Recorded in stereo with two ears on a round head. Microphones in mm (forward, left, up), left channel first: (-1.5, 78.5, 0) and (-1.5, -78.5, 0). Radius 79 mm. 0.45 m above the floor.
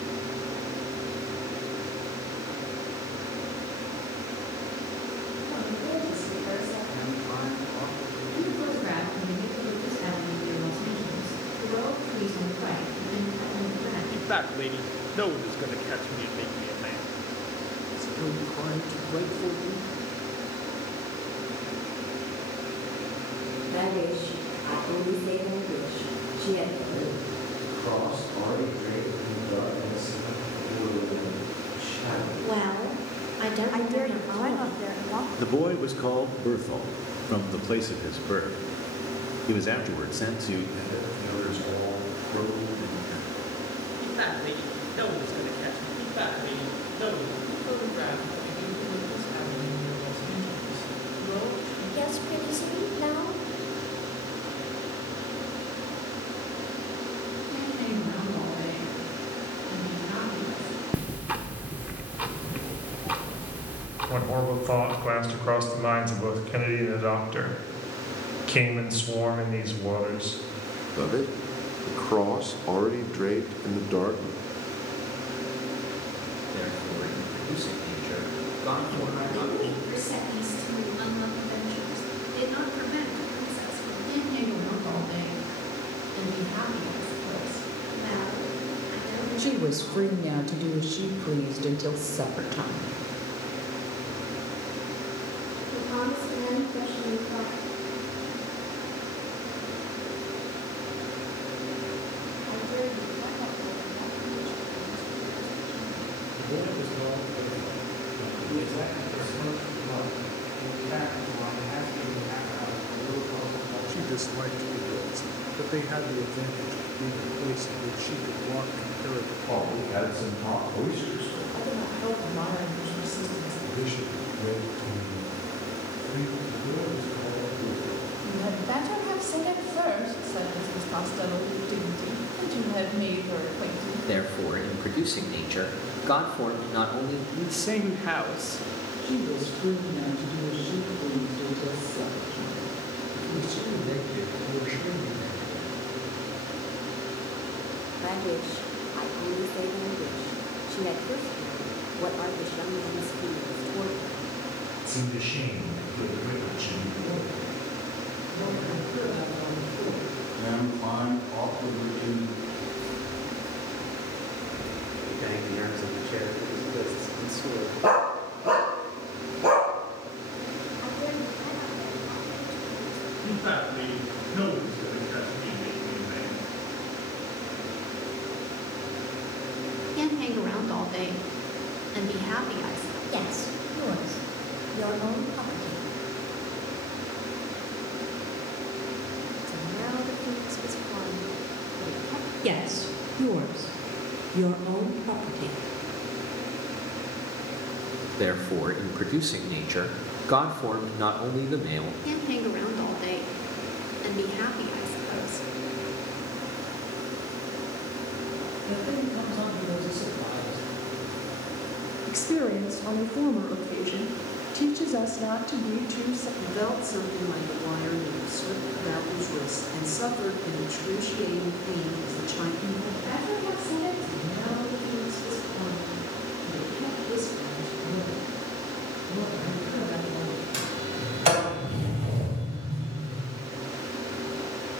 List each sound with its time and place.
5.5 s a woman speaking: 10° left (ahead or behind), 3 m; by 6.8 s 25° left (ahead or behind), 4.5 m
6.9 s a man speaking: 20° left (ahead or behind), 1.8 m
8.3 s a woman speaking: 20° right (ahead or behind), 5 m
14.1 s a man speaking: 10° left (ahead or behind), 0.7 m
17.9 s a man speaking: 20° left (ahead or behind), 0.9 m
23.7 s a woman speaking: 50° right (ahead or behind), 5 m
26.8 s a man speaking: 40° right (ahead or behind), 4.5 m
32.4 s a woman speaking: 30° right (ahead or behind), 1.8 m
33.7 s a woman speaking: centre (ahead or behind), 1.2 m
35.4 s a man speaking: 20° left (ahead or behind), 0.9 m
40.7 s a man speaking: 50° right (ahead or behind), 2.5 m
44.0 s a man speaking: 65° right (ahead or behind), 1.7 m
46.0 s a man speaking: 35° right (ahead or behind), 2.5 m
47.4 s a woman speaking: 35° left (ahead or behind), 2.0 m
52.0 s a woman speaking: 45° left (ahead or behind), 1.2 m
57.5 s a woman speaking: 20° left (ahead or behind), 6 m
60.9 s ticking: 10° right (ahead or behind), 0.7 m
64.1 s a man speaking: 5° right (ahead or behind), 1.8 m
71.0 s a man speaking: centre (ahead or behind), 0.8 m
76.5 s a man speaking: 20° right (ahead or behind), 1.5 m
78.8 s a woman speaking: 30° left (ahead or behind), 4.5 m
80.3 s a woman speaking: 65° right (ahead or behind), 2.5 m
84.1 s a woman speaking: 30° right (ahead or behind), 1.8 m
87.9 s a woman speaking: 60° right (ahead or behind), 3.5 m
89.4 s a woman speaking: 20° right (ahead or behind), 1.3 m
95.7 s a woman speaking: 10° left (ahead or behind), 5.5 m
102.5 s a woman speaking: 40° right (ahead or behind), 2.5 m
106.4 s a man speaking: 40° right (ahead or behind), 1.5 m
108.4 s a man speaking: 10° left (ahead or behind), 3 m
113.9 s a man speaking: 15° right (ahead or behind), 0.8 m
119.5 s a man speaking: 10° left (ahead or behind), 5.5 m
121.5 s a woman speaking: 20° left (ahead or behind), 1.5 m
123.7 s a man speaking: 30° left (ahead or behind), 2.5 m
126.5 s a man speaking: 40° left (ahead or behind), 3 m
128.2 s a woman speaking: 20° right (ahead or behind), 1.8 m
134.1 s a man speaking: 25° left (ahead or behind), 1.1 m
137.3 s a man speaking: centre (ahead or behind), 1.0 m
139.0 s a woman speaking: 30° left (ahead or behind), 6.5 m
143.1 s a man speaking: 55° right (ahead or behind), 2.5 m
148.0 s a woman speaking: 20° left (ahead or behind), 1.0 m
154.8 s a man speaking: 70° right (ahead or behind), 4.5 m
157.0 s a man speaking: 50° right (ahead or behind), 4.5 m
160.4 s a man speaking: 30° right (ahead or behind), 3 m
162.4 s footsteps: 50° right (ahead or behind), 2.5 m; by 165.0 s 75° right (ahead or behind), 2.5 m
165.1 s a man speaking: 25° right (ahead or behind), 1.6 m
167.8 s a dog barking: 5° right (ahead or behind), 3.5 m
170.8 s a woman speaking: 20° left (ahead or behind), 2.5 m
173.2 s a man speaking: 20° right (ahead or behind), 6.5 m
180.0 s a woman speaking: 5° right (ahead or behind), 1.4 m
183.1 s a woman speaking: 20° right (ahead or behind), 1.9 m
189.5 s a woman speaking: 20° right (ahead or behind), 1.0 m
192.4 s a woman speaking: 40° right (ahead or behind), 0.9 m
198.2 s a man speaking: 20° right (ahead or behind), 0.9 m
202.1 s a woman speaking: 50° left (ahead or behind), 1.2 m
208.7 s a man speaking: 35° right (ahead or behind), 2.5 m
212.1 s a woman speaking: 15° left (ahead or behind), 1.1 m
216.4 s a woman speaking: 15° left (ahead or behind), 1.9 m
222.6 s a woman speaking: 10° right (ahead or behind), 6 m
224.0 s a woman speaking: 45° right (ahead or behind), 5.5 m
227.8 s a man speaking: 65° right (ahead or behind), 5.5 m
230.5 s a sliding door: 35° right (ahead or behind), 3 m